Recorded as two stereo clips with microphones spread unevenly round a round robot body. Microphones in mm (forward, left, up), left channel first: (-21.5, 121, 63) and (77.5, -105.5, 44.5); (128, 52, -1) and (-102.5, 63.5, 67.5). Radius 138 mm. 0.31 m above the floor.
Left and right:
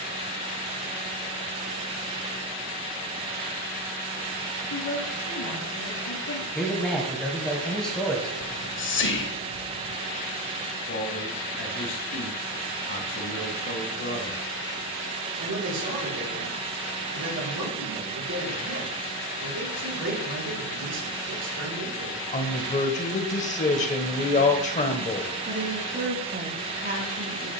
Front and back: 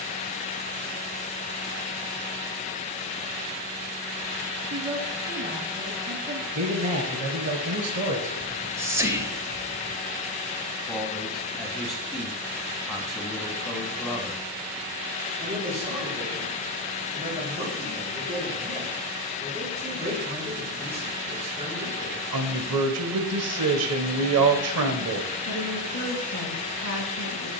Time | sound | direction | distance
4.7 | a woman speaking | 135° left | 2.5 m
6.5 | a man speaking | 155° right | 1.7 m
8.4 | whispering | 85° left | 1.2 m
10.9 | a man speaking | 80° left | 3 m
15.4 | a man speaking | 110° right | 5.5 m
22.3 | a woman speaking | 170° left | 1.4 m
25.5 | a woman speaking | 20° right | 3 m